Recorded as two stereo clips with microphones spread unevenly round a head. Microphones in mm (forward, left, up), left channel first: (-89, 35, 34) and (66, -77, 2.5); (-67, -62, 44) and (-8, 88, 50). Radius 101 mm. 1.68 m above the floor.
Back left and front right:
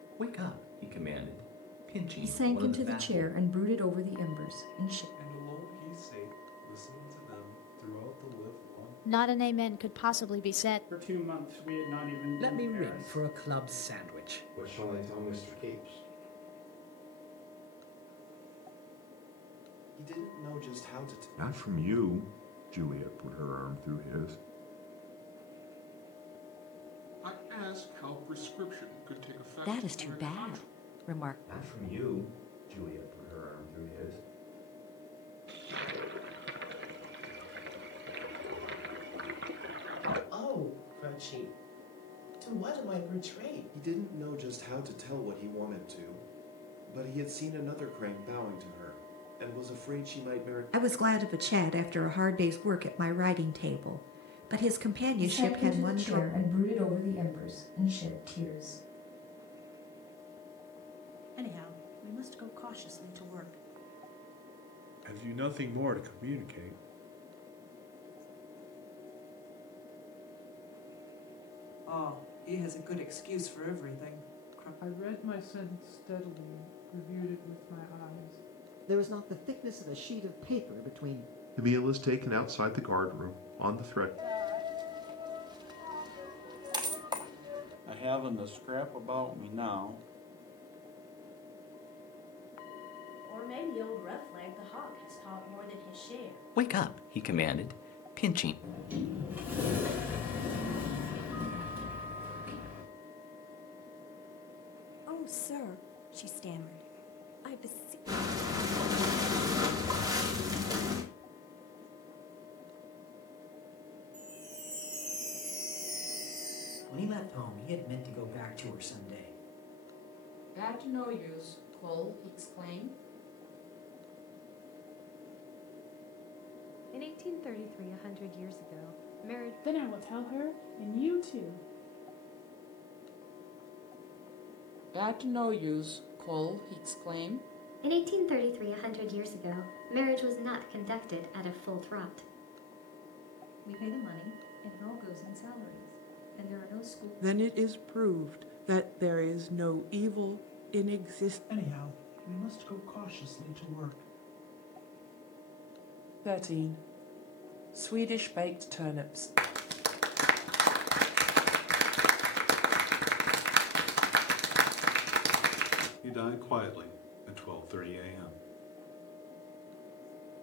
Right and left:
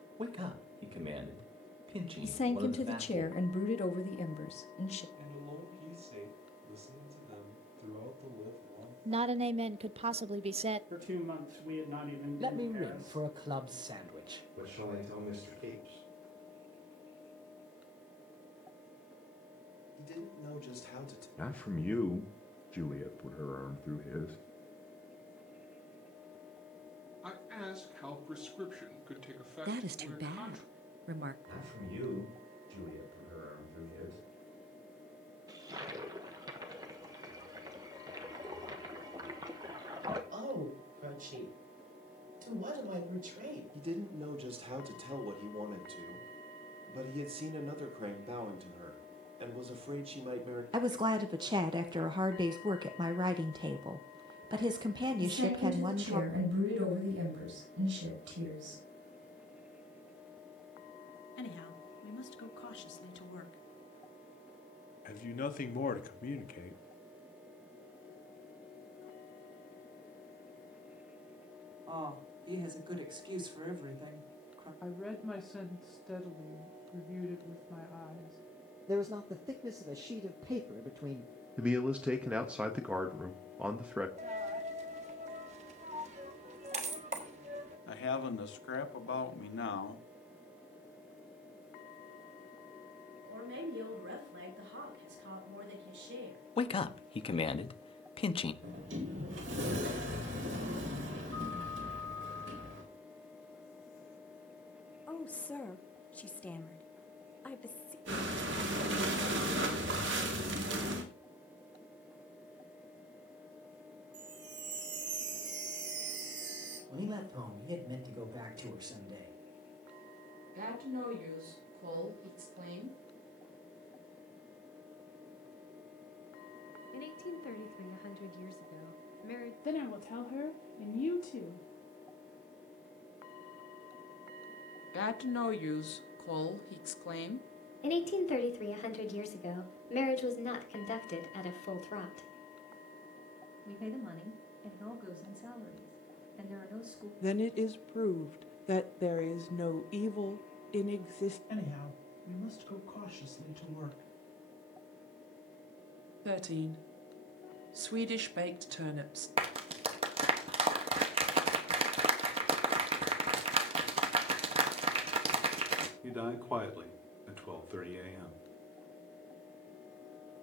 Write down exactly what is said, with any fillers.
Wake up, he commanded, pinching. He sank into the, the chair and brooded over the embers and shivered. And alone he sat, listening to them throughout the livelong. Not an amen could possibly be said. For two months we had not even. Let me ring for a club sandwich. What shall I tell Mister Capes? He didn't know just how to tell. Not from you. Juliet put her arm through his. I asked how prescription could take effect. That is too bad, remarked. Not from you. Juliet put her arm through his. Oh, cried she. To what am I betrayed? He didn't know just how to tell what he wanted to, but he had seen another crank bowing to her, and was afraid she might merit. I was glad of a chat after a hard day's work at my writing table, but his companionship had one chair and brooded over the embers and shed tears. Anyhow, we must go cautiously to work. Have you nothing more to communicate? Ah, he has a good excuse for everything. I read my sentence steadily, reviewed it with my eyes. There was not the thickness of a sheet of paper between. The meal is taken outside the guardroom, on the thread. I haven't a scrap about me now. Or maybe old Roughleg the hawk has taught more than his share. Wake up, he commanded, pinching. Oh, sir, she stammered. I beseech. When he left home, he had meant to go back to her someday. Got to know yous, Cole, he explained. In eighteen thirty-three, a hundred years ago, Mary... Then I will tell her, and you too. Got to know yous, Cole, he exclaimed. In eighteen thirty-three, a hundred years ago, marriage was not conducted at a full trot. We pay the money, and it all goes in salaries, and there are no schools. Then it is proved that there is no evil in existence. Anyhow, we must go cautiously to work. thirteen. Swedish baked turnips. He died quietly at twelve thirty a m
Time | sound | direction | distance
0.2 | a man speaking | 5° left | 2.5 m
2.2 | a woman speaking | 55° right | 1.4 m
5.2 | a man speaking | 120° left | 5.5 m
9.1 | a woman speaking | 125° left | 0.5 m
10.9 | a man speaking | 20° left | 2.5 m
12.4 | a man speaking | 5° left | 0.8 m
14.6 | a man speaking | 30° left | 4 m
20.0 | a man speaking | 135° right | 3.5 m
21.4 | a man speaking | 30° right | 1.0 m
27.2 | a man speaking | 15° right | 1.8 m
29.6 | a woman speaking | 65° left | 0.5 m
31.5 | a man speaking | 55° left | 9.5 m
35.5 | a toilet flushing | straight ahead | 0.8 m
40.3 | a woman speaking | 105° left | 6 m
43.7 | a man speaking | 10° left | 2 m
50.7 | a woman speaking | 5° left | 0.8 m
55.2 | a woman speaking | 50° left | 8 m
61.4 | a woman speaking | 115° right | 2.5 m
65.0 | a man speaking | 65° right | 1.3 m
71.9 | a woman speaking | 130° left | 3.5 m
74.8 | a woman speaking | 160° left | 2.0 m
78.9 | a man speaking | 5° right | 0.8 m
81.6 | a man speaking | 15° right | 0.8 m
84.2 | a dropped coin | 35° left | 1.4 m
87.9 | a man speaking | 100° right | 1.7 m
93.2 | a woman speaking | 55° left | 6.5 m
96.6 | a man speaking | 170° right | 1.2 m
98.6 | a sliding door | 50° left | 4 m
105.1 | a woman speaking | 165° left | 1.6 m
108.1 | breathing | 40° left | 2.5 m
114.1 | a chime | 35° left | 4 m
116.9 | a man speaking | 135° left | 5.5 m
120.5 | a woman speaking | 100° left | 7.5 m
126.9 | a woman speaking | 135° right | 1.1 m
129.6 | a woman speaking | 150° right | 1.6 m
134.9 | a woman speaking | 105° right | 1.1 m
137.8 | a woman speaking | 60° right | 2.0 m
143.7 | a woman speaking | 150° left | 2.5 m
147.2 | a woman speaking | 55° right | 0.6 m
151.5 | a woman speaking | 150° right | 4.5 m
156.2 | a woman speaking | 45° left | 1.1 m
159.4 | a clap | 5° left | 1.1 m
166.0 | a man speaking | 150° left | 2.5 m